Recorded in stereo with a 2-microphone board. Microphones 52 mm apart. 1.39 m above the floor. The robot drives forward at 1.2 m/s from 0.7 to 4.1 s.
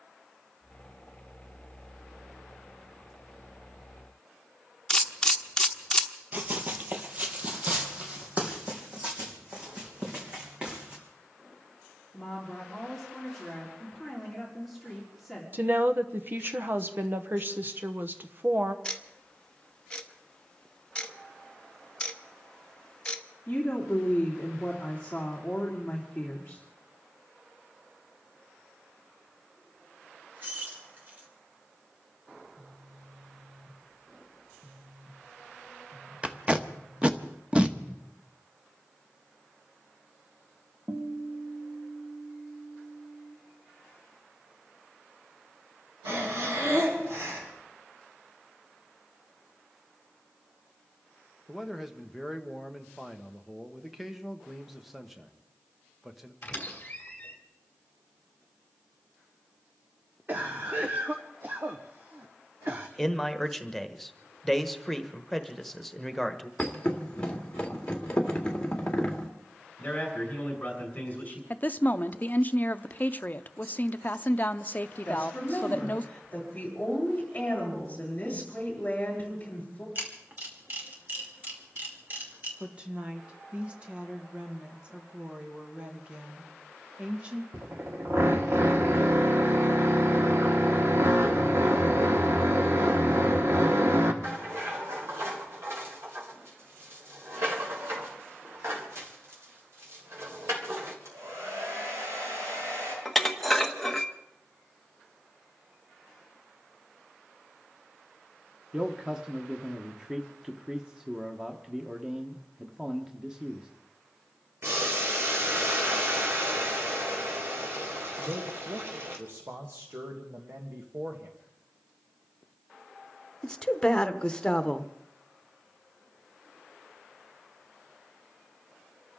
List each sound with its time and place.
4.9 s a camera shutter: 10° left (ahead or behind), 0.9 m
6.3 s running footsteps: 35° right (ahead or behind), 1.6 m; by 11.0 s 20° right (ahead or behind), 6 m
12.1 s a woman speaking: centre (ahead or behind), 4 m
15.5 s a woman speaking: 40° right (ahead or behind), 1.1 m
18.9 s ticking: 20° left (ahead or behind), 0.9 m
23.5 s a woman speaking: 20° left (ahead or behind), 2.5 m
30.4 s keys jangling: 40° right (ahead or behind), 2.5 m
32.4 s a phone buzzing: 5° left (ahead or behind), 2.5 m
36.2 s tape being pulled: 25° right (ahead or behind), 0.9 m
40.9 s a guitar: 30° right (ahead or behind), 1.6 m
46.0 s breathing: 70° right (ahead or behind), 5.5 m
51.5 s a man speaking: centre (ahead or behind), 1.3 m
56.4 s a squeak: 35° left (ahead or behind), 2.5 m
60.3 s a cough: 40° right (ahead or behind), 1.0 m
63.0 s a man speaking: centre (ahead or behind), 1.1 m
66.6 s a thud: 20° left (ahead or behind), 2 m
69.8 s a man speaking: 30° left (ahead or behind), 6 m
71.5 s a woman speaking: 35° left (ahead or behind), 0.6 m
75.0 s a woman speaking: 30° left (ahead or behind), 8.5 m
80.0 s a camera shutter: 40° right (ahead or behind), 3 m
82.6 s a woman speaking: 25° right (ahead or behind), 2 m
87.5 s a drill: 55° right (ahead or behind), 1.3 m
94.2 s a rattle: 60° right (ahead or behind), 3.5 m
101.0 s a hair dryer: 75° right (ahead or behind), 7 m
103.0 s dishes clattering: 5° left (ahead or behind), 1.2 m
108.7 s a man speaking: 15° right (ahead or behind), 1.1 m
114.6 s boiling: 60° right (ahead or behind), 2 m
118.2 s a man speaking: 55° right (ahead or behind), 1.5 m
123.4 s a woman speaking: 15° left (ahead or behind), 0.8 m